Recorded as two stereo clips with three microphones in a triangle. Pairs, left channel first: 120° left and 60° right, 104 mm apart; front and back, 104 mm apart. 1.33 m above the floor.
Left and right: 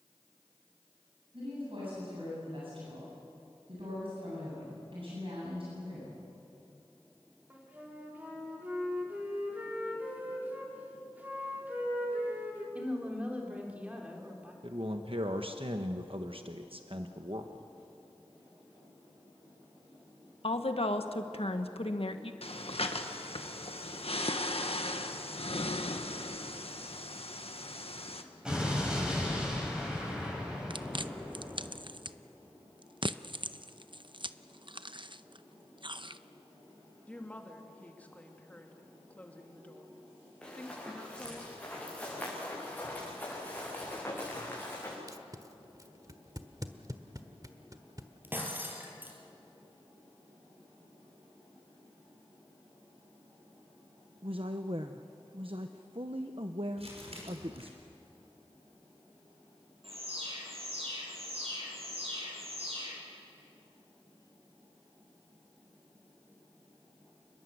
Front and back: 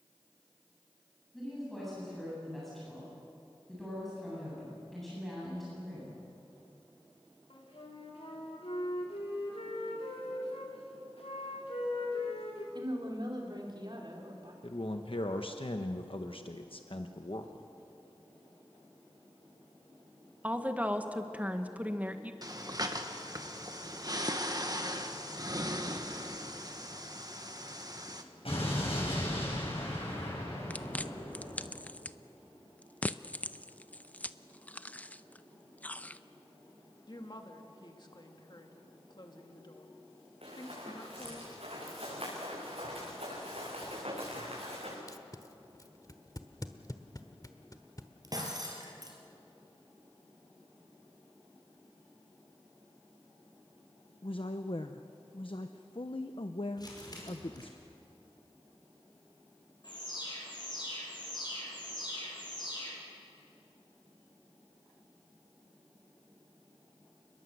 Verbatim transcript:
Lydia's voice was heard in the vestibule. The door was thrown open, and she ran into the room. In the lamella branchiata, or it will impair our standing with other states and the world. All the dolls took turns putting their e- Dear mother, he exclaimed hurriedly, closing the door. Things are not so well. Was I aware? Was I fully aware of the dis-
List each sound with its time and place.
1.3 s a woman speaking: 90° right, 8.5 m
7.5 s a flute: 15° left, 4 m
12.8 s a woman speaking: 135° right, 3.5 m
14.6 s a man speaking: 30° right, 1.1 m
20.4 s a woman speaking: 105° left, 1.5 m
22.4 s breathing: 130° left, 1.4 m
28.4 s an explosion: 20° left, 8.5 m
30.7 s chewing: 75° right, 0.6 m
37.1 s a woman speaking: 45° left, 2.5 m
40.4 s running footsteps: 160° right, 9 m; by 45.0 s 175° right, 8.5 m
45.1 s tape being pulled: 30° right, 1.2 m
48.2 s breaking glass: 130° right, 4.5 m
54.2 s a woman speaking: 30° right, 0.9 m
56.8 s crumpling: 50° right, 5.5 m
59.8 s an alarm: 45° right, 9 m